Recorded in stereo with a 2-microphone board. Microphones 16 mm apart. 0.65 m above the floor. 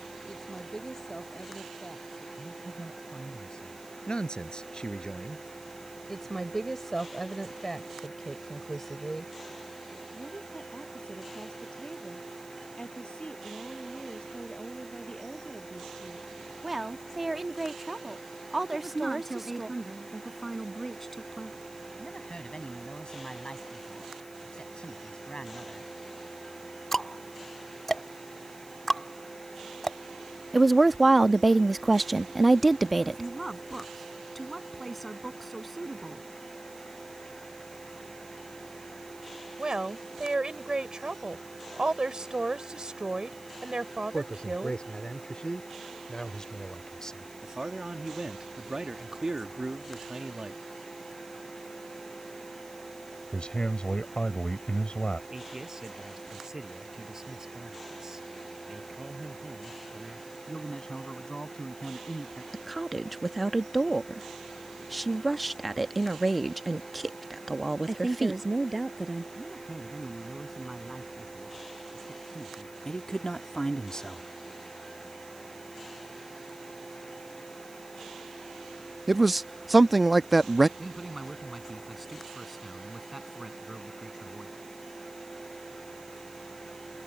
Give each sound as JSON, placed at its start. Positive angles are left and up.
{"t": 0.3, "sound": "a woman speaking", "side_deg": 50}
{"t": 2.4, "sound": "a man speaking", "side_deg": 65}
{"t": 4.1, "sound": "a man speaking", "side_deg": 50}
{"t": 6.1, "sound": "a woman speaking", "side_deg": 25}
{"t": 10.1, "sound": "a woman speaking", "side_deg": 85}
{"t": 16.6, "sound": "a woman speaking", "side_deg": -5}
{"t": 18.7, "sound": "a woman speaking", "side_deg": 25}
{"t": 22.0, "sound": "a woman speaking", "side_deg": 75}
{"t": 26.9, "sound": "ticking", "side_deg": 15}
{"t": 30.5, "sound": "a woman speaking", "side_deg": 10}
{"t": 33.0, "sound": "a woman speaking", "side_deg": 10}
{"t": 39.6, "sound": "a woman speaking", "side_deg": -45}
{"t": 44.1, "sound": "a man speaking", "side_deg": 70}
{"t": 46.1, "sound": "a man speaking", "side_deg": 45}
{"t": 47.4, "sound": "a man speaking", "side_deg": -40}
{"t": 53.3, "sound": "a man speaking", "side_deg": 70}
{"t": 55.3, "sound": "a man speaking", "side_deg": -25}
{"t": 60.5, "sound": "a man speaking", "side_deg": 60}
{"t": 62.5, "sound": "a woman speaking", "side_deg": 5}
{"t": 67.9, "sound": "a woman speaking", "side_deg": 5}
{"t": 69.3, "sound": "a woman speaking", "side_deg": 15}
{"t": 72.8, "sound": "a man speaking", "side_deg": 40}
{"t": 79.1, "sound": "a man speaking", "side_deg": 0}
{"t": 80.8, "sound": "a man speaking", "side_deg": 10}